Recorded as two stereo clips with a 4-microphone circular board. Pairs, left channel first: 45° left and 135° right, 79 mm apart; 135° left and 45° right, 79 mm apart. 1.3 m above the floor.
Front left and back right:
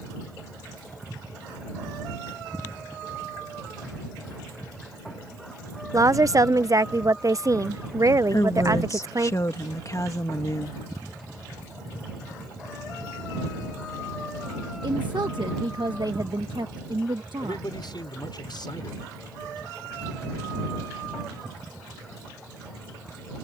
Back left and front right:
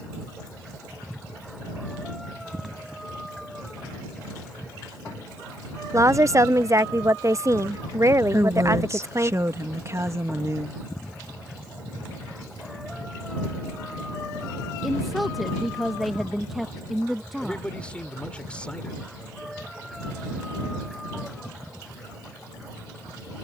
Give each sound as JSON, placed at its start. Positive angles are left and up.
{"t": 5.9, "sound": "a woman speaking", "azimuth_deg": -90}
{"t": 8.3, "sound": "a woman speaking", "azimuth_deg": 5}
{"t": 14.8, "sound": "a woman speaking", "azimuth_deg": -135}
{"t": 17.4, "sound": "a man speaking", "azimuth_deg": 60}